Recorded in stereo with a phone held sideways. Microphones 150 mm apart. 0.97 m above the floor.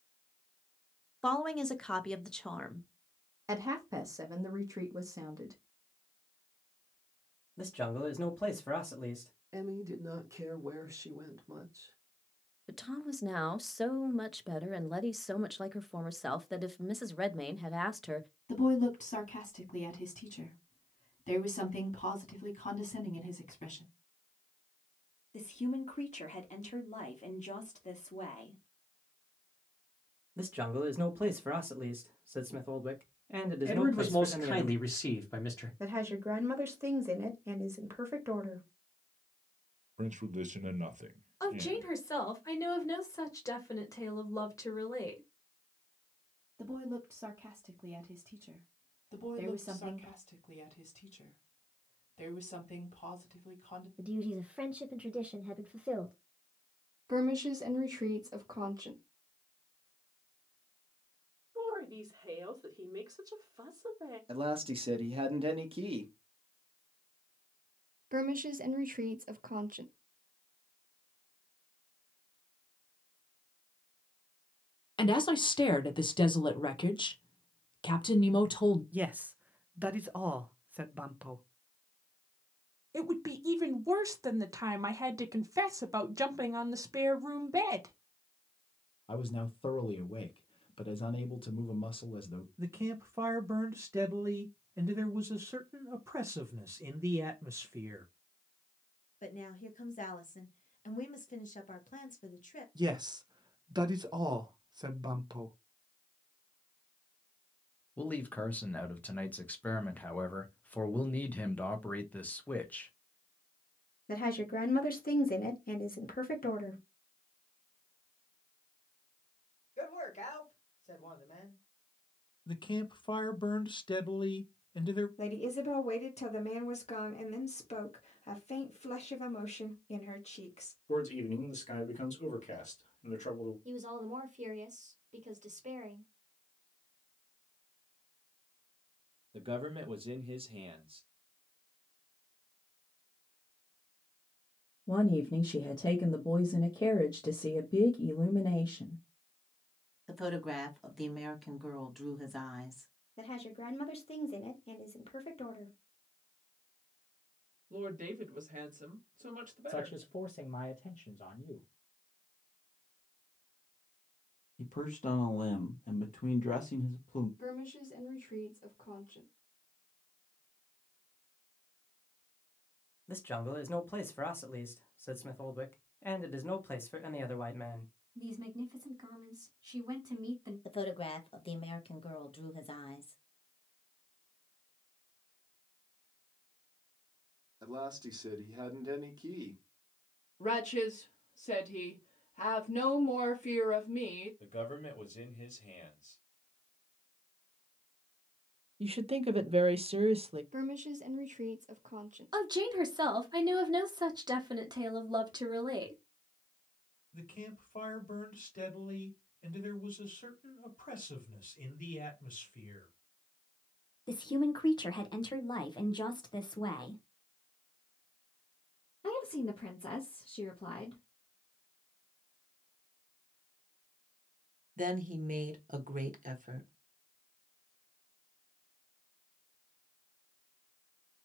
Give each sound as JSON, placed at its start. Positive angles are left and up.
{"t": 1.2, "sound": "a woman speaking", "side_deg": 5, "distance_m": 0.6}
{"t": 3.5, "sound": "a woman speaking", "side_deg": -20, "distance_m": 1.1}
{"t": 7.6, "sound": "a man speaking", "side_deg": 15, "distance_m": 0.9}
{"t": 9.5, "sound": "a woman speaking", "side_deg": -20, "distance_m": 0.9}
{"t": 12.7, "sound": "a woman speaking", "side_deg": 0, "distance_m": 0.5}
{"t": 18.5, "sound": "a woman speaking", "side_deg": 55, "distance_m": 2.0}
{"t": 25.3, "sound": "a woman speaking", "side_deg": 55, "distance_m": 1.3}
{"t": 30.4, "sound": "a man speaking", "side_deg": -15, "distance_m": 0.8}
{"t": 33.6, "sound": "a man speaking", "side_deg": 20, "distance_m": 0.9}
{"t": 35.8, "sound": "a woman speaking", "side_deg": -15, "distance_m": 1.3}
{"t": 40.0, "sound": "a man speaking", "side_deg": -55, "distance_m": 0.6}
{"t": 41.4, "sound": "a woman speaking", "side_deg": 20, "distance_m": 1.3}
{"t": 46.6, "sound": "a woman speaking", "side_deg": -20, "distance_m": 0.8}
{"t": 49.1, "sound": "a woman speaking", "side_deg": 50, "distance_m": 1.9}
{"t": 54.0, "sound": "a woman speaking", "side_deg": -10, "distance_m": 0.6}
{"t": 57.1, "sound": "a woman speaking", "side_deg": -25, "distance_m": 1.2}
{"t": 61.5, "sound": "a woman speaking", "side_deg": -25, "distance_m": 1.4}
{"t": 64.3, "sound": "a man speaking", "side_deg": -40, "distance_m": 1.0}
{"t": 68.1, "sound": "a woman speaking", "side_deg": -65, "distance_m": 0.5}
{"t": 75.0, "sound": "a woman speaking", "side_deg": 30, "distance_m": 0.6}
{"t": 78.9, "sound": "a man speaking", "side_deg": -10, "distance_m": 0.5}
{"t": 82.9, "sound": "a woman speaking", "side_deg": -20, "distance_m": 0.7}
{"t": 89.1, "sound": "a man speaking", "side_deg": 35, "distance_m": 0.6}
{"t": 92.6, "sound": "a man speaking", "side_deg": -20, "distance_m": 0.5}
{"t": 99.2, "sound": "a woman speaking", "side_deg": 55, "distance_m": 1.1}
{"t": 102.8, "sound": "a man speaking", "side_deg": -30, "distance_m": 0.8}
{"t": 108.0, "sound": "a man speaking", "side_deg": 10, "distance_m": 0.8}
{"t": 114.1, "sound": "a woman speaking", "side_deg": 75, "distance_m": 1.2}
{"t": 119.8, "sound": "a man speaking", "side_deg": 50, "distance_m": 1.8}
{"t": 122.5, "sound": "a man speaking", "side_deg": 30, "distance_m": 0.5}
{"t": 125.2, "sound": "a woman speaking", "side_deg": 50, "distance_m": 1.3}
{"t": 130.9, "sound": "a man speaking", "side_deg": 50, "distance_m": 1.7}
{"t": 133.7, "sound": "a woman speaking", "side_deg": -55, "distance_m": 1.2}
{"t": 139.3, "sound": "a man speaking", "side_deg": -35, "distance_m": 0.8}
{"t": 144.9, "sound": "a woman speaking", "side_deg": 30, "distance_m": 0.8}
{"t": 150.1, "sound": "a woman speaking", "side_deg": 0, "distance_m": 1.4}
{"t": 153.2, "sound": "a woman speaking", "side_deg": 40, "distance_m": 1.4}
{"t": 157.7, "sound": "a woman speaking", "side_deg": -60, "distance_m": 1.3}
{"t": 159.7, "sound": "a man speaking", "side_deg": 50, "distance_m": 0.9}
{"t": 164.6, "sound": "a man speaking", "side_deg": 55, "distance_m": 0.6}
{"t": 167.4, "sound": "a woman speaking", "side_deg": 60, "distance_m": 1.3}
{"t": 173.1, "sound": "a man speaking", "side_deg": 15, "distance_m": 1.0}
{"t": 178.2, "sound": "a woman speaking", "side_deg": -25, "distance_m": 1.7}
{"t": 180.7, "sound": "a woman speaking", "side_deg": 40, "distance_m": 0.9}
{"t": 187.6, "sound": "a man speaking", "side_deg": -25, "distance_m": 1.2}
{"t": 190.4, "sound": "a woman speaking", "side_deg": 50, "distance_m": 1.3}
{"t": 194.4, "sound": "a man speaking", "side_deg": 55, "distance_m": 1.6}
{"t": 198.8, "sound": "a woman speaking", "side_deg": -40, "distance_m": 0.5}
{"t": 200.5, "sound": "a woman speaking", "side_deg": -55, "distance_m": 0.8}
{"t": 202.3, "sound": "a woman speaking", "side_deg": -25, "distance_m": 1.2}
{"t": 207.1, "sound": "a man speaking", "side_deg": 60, "distance_m": 1.7}
{"t": 214.1, "sound": "a woman speaking", "side_deg": 30, "distance_m": 0.8}
{"t": 219.0, "sound": "a woman speaking", "side_deg": 35, "distance_m": 0.9}
{"t": 224.8, "sound": "a woman speaking", "side_deg": -60, "distance_m": 1.0}